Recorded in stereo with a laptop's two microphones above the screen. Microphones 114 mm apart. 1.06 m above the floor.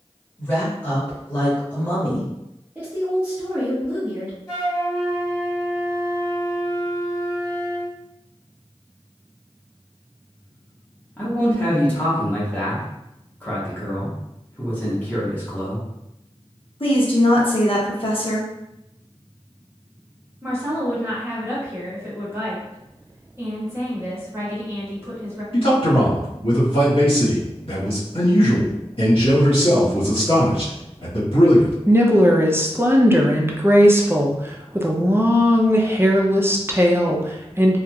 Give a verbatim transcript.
Wrap up like a mummy. It's the old story of Bluebeard. I won't have you talking like that, cried the girl, who was in a curious glow. Please do not say that, Professor. Marcella would not have it up here if it would bite. And saying this, Raggedy Andy put his... He talked around with a vivacity that was unusual, and Jo herself was astonished at the brilliant... Nibbler is slender and graceful, with a long, hairless tail and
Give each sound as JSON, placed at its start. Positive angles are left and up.
{"t": 0.4, "sound": "a woman speaking", "side_deg": 20, "distance_m": 1.5}
{"t": 2.8, "sound": "a woman speaking", "side_deg": -20, "distance_m": 0.9}
{"t": 4.5, "sound": "a flute", "side_deg": 25, "distance_m": 1.3}
{"t": 11.2, "sound": "a man speaking", "side_deg": 15, "distance_m": 1.1}
{"t": 16.8, "sound": "a woman speaking", "side_deg": 55, "distance_m": 0.9}
{"t": 20.4, "sound": "a woman speaking", "side_deg": -20, "distance_m": 1.1}
{"t": 25.5, "sound": "a man speaking", "side_deg": 55, "distance_m": 1.2}
{"t": 31.9, "sound": "a woman speaking", "side_deg": -20, "distance_m": 0.5}